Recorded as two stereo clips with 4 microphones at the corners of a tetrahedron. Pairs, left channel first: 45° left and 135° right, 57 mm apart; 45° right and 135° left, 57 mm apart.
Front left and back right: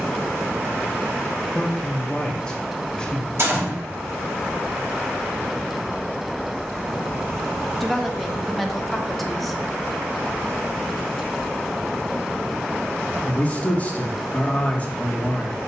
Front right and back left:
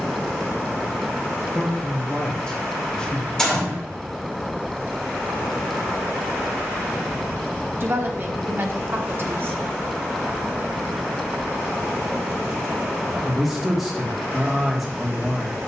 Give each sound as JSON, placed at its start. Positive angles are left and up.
{"t": 1.6, "sound": "a man speaking", "azimuth_deg": 5, "distance_m": 0.9}
{"t": 3.4, "sound": "a gunshot", "azimuth_deg": -120, "distance_m": 2.0}
{"t": 7.8, "sound": "a woman speaking", "azimuth_deg": 135, "distance_m": 1.0}
{"t": 13.2, "sound": "a man speaking", "azimuth_deg": 50, "distance_m": 1.3}